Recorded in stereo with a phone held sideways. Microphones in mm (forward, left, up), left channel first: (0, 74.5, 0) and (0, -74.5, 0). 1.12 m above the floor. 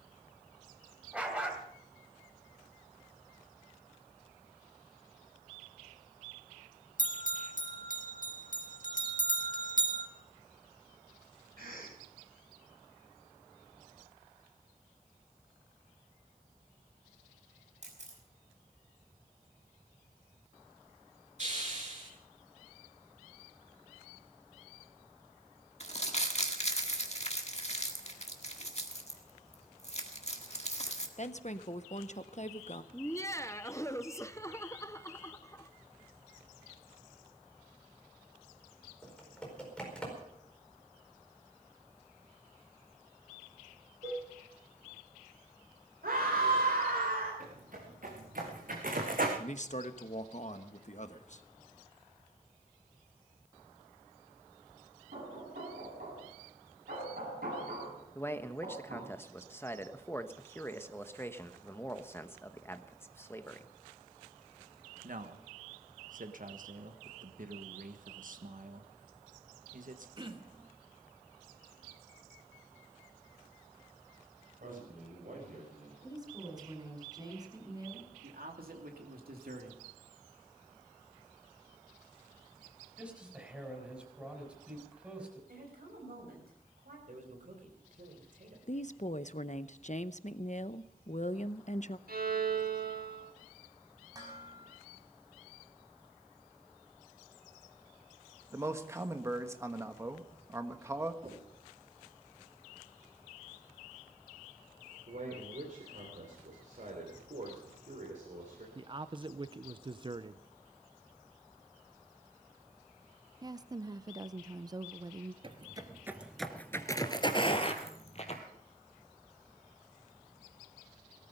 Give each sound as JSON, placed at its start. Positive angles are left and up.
{"t": 1.1, "sound": "a dog barking", "side_deg": -10, "distance_m": 2.5}
{"t": 7.0, "sound": "a bell", "side_deg": 60, "distance_m": 2.0}
{"t": 11.6, "sound": "a cough", "side_deg": -85, "distance_m": 7.5}
{"t": 17.8, "sound": "a camera shutter", "side_deg": -50, "distance_m": 5.5}
{"t": 21.4, "sound": "a hiss", "side_deg": -50, "distance_m": 6.5}
{"t": 25.8, "sound": "crumpling", "side_deg": 45, "distance_m": 1.6}
{"t": 31.2, "sound": "a woman speaking", "side_deg": 50, "distance_m": 0.7}
{"t": 32.9, "sound": "laughter", "side_deg": 20, "distance_m": 0.6}
{"t": 39.0, "sound": "typing on a keyboard", "side_deg": 5, "distance_m": 4.5}
{"t": 44.0, "sound": "a cowbell", "side_deg": -50, "distance_m": 8.5}
{"t": 46.0, "sound": "a scream", "side_deg": -85, "distance_m": 4.0}
{"t": 47.4, "sound": "footsteps", "side_deg": -65, "distance_m": 6.0}
{"t": 49.4, "sound": "a man speaking", "side_deg": 55, "distance_m": 1.0}
{"t": 55.1, "sound": "knocking", "side_deg": -80, "distance_m": 8.0}
{"t": 58.1, "sound": "a man speaking", "side_deg": 15, "distance_m": 1.1}
{"t": 65.0, "sound": "a man speaking", "side_deg": -65, "distance_m": 1.4}
{"t": 70.2, "sound": "throat clearing", "side_deg": -30, "distance_m": 1.1}
{"t": 74.6, "sound": "a man speaking", "side_deg": -65, "distance_m": 6.0}
{"t": 76.0, "sound": "a woman speaking", "side_deg": -30, "distance_m": 5.5}
{"t": 78.2, "sound": "a man speaking", "side_deg": -80, "distance_m": 3.0}
{"t": 83.0, "sound": "a man speaking", "side_deg": -10, "distance_m": 4.0}
{"t": 85.5, "sound": "a woman speaking", "side_deg": -85, "distance_m": 7.0}
{"t": 87.1, "sound": "a man speaking", "side_deg": -60, "distance_m": 3.5}
{"t": 88.7, "sound": "a woman speaking", "side_deg": 55, "distance_m": 0.6}
{"t": 92.1, "sound": "a violin", "side_deg": -85, "distance_m": 1.5}
{"t": 94.2, "sound": "dishes clattering", "side_deg": -25, "distance_m": 5.5}
{"t": 98.5, "sound": "a man speaking", "side_deg": -20, "distance_m": 1.3}
{"t": 101.2, "sound": "knocking", "side_deg": -45, "distance_m": 6.5}
{"t": 105.1, "sound": "a man speaking", "side_deg": -60, "distance_m": 3.5}
{"t": 108.8, "sound": "a man speaking", "side_deg": -35, "distance_m": 0.6}
{"t": 113.4, "sound": "a woman speaking", "side_deg": -25, "distance_m": 0.5}
{"t": 115.4, "sound": "footsteps", "side_deg": -35, "distance_m": 1.3}